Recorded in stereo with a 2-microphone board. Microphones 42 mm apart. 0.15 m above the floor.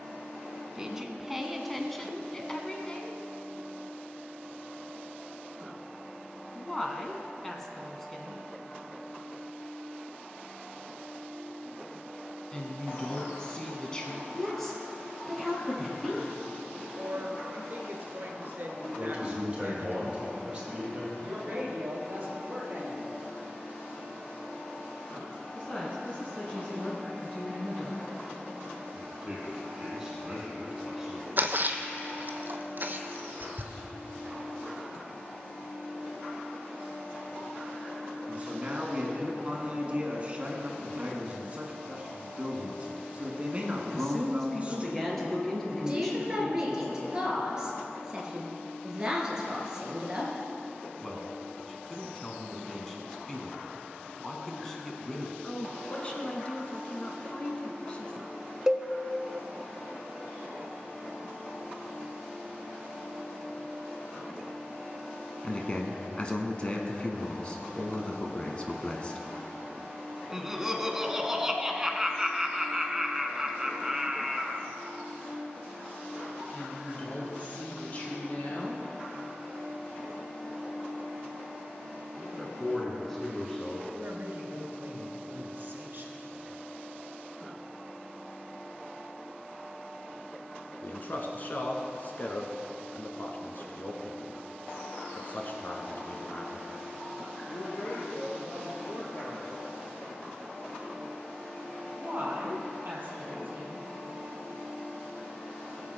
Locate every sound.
0.8 s a woman speaking: 15° right (ahead or behind), 1.2 m; by 3.2 s 20° left (ahead or behind), 1.2 m
6.5 s a woman speaking: 5° left (ahead or behind), 1.2 m
12.5 s a woman speaking: 20° left (ahead or behind), 1.2 m
14.3 s a woman speaking: 5° left (ahead or behind), 3.5 m
16.9 s a woman speaking: 55° right (ahead or behind), 1.9 m
19.0 s a man speaking: 25° right (ahead or behind), 4.5 m
21.2 s a man speaking: 35° right (ahead or behind), 3 m
25.6 s a woman speaking: 30° left (ahead or behind), 2 m
28.9 s a man speaking: 15° right (ahead or behind), 1.9 m
31.4 s a splash: 45° right (ahead or behind), 0.9 m
38.3 s a man speaking: 30° right (ahead or behind), 1.8 m
43.9 s a woman speaking: 5° left (ahead or behind), 3 m
45.9 s a woman speaking: 20° right (ahead or behind), 3 m
51.0 s a man speaking: 10° left (ahead or behind), 1.4 m
55.4 s a woman speaking: 25° left (ahead or behind), 1.3 m
58.7 s a cowbell: 15° right (ahead or behind), 0.6 m
65.4 s a man speaking: 25° left (ahead or behind), 1.1 m
70.3 s laughter: 10° right (ahead or behind), 1.3 m
76.5 s a woman speaking: 35° left (ahead or behind), 4 m
82.2 s a man speaking: 5° left (ahead or behind), 1.9 m
83.9 s a man speaking: 50° right (ahead or behind), 2 m
90.8 s a man speaking: 45° left (ahead or behind), 1.5 m
97.5 s a man speaking: 40° left (ahead or behind), 2 m
101.9 s a woman speaking: 40° right (ahead or behind), 4.5 m